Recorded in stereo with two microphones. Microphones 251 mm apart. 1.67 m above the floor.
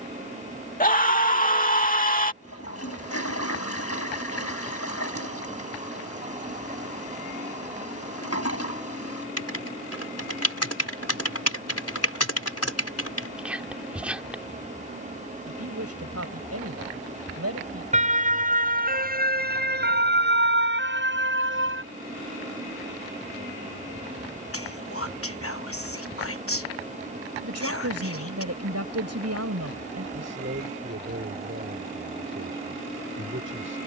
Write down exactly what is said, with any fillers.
That it conducted to the Alamo. This led to a very long conversation, in which he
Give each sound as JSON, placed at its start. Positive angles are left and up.
{"t": 0.8, "sound": "a scream", "side_deg": 35}
{"t": 2.4, "sound": "a toilet flushing", "side_deg": 70}
{"t": 9.4, "sound": "writing", "side_deg": 70}
{"t": 13.4, "sound": "whispering", "side_deg": -5}
{"t": 15.5, "sound": "a woman speaking", "side_deg": -70}
{"t": 17.9, "sound": "a siren", "side_deg": -30}
{"t": 24.5, "sound": "whispering", "side_deg": 60}
{"t": 27.4, "sound": "a woman speaking", "side_deg": -85}
{"t": 30.1, "sound": "a man speaking", "side_deg": -55}